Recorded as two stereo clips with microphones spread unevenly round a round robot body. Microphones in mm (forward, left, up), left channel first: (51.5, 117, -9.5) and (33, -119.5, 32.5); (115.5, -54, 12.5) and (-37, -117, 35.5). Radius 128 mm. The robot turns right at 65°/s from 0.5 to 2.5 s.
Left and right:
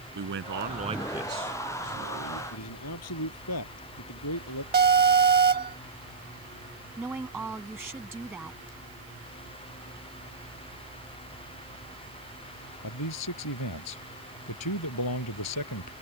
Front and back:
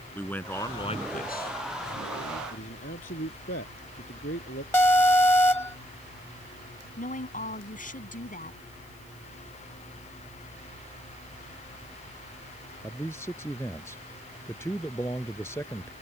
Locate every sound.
0.1 s a man speaking: 55° right; by 2.4 s 70° left
2.5 s a man speaking: 70° left
4.7 s an alarm: 50° right
7.0 s a woman speaking: 10° right
12.8 s a man speaking: 105° left